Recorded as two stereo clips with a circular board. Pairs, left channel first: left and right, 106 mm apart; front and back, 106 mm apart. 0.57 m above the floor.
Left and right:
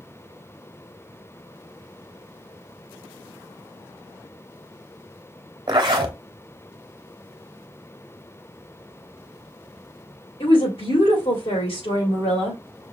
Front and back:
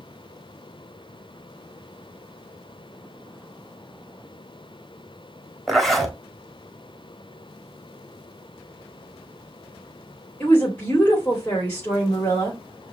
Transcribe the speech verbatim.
It was a beautiful fairy story, Marilla.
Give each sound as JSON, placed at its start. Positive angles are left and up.
{"t": 5.7, "sound": "a zipper", "azimuth_deg": -90, "distance_m": 1.1}
{"t": 10.4, "sound": "a woman speaking", "azimuth_deg": 70, "distance_m": 2.5}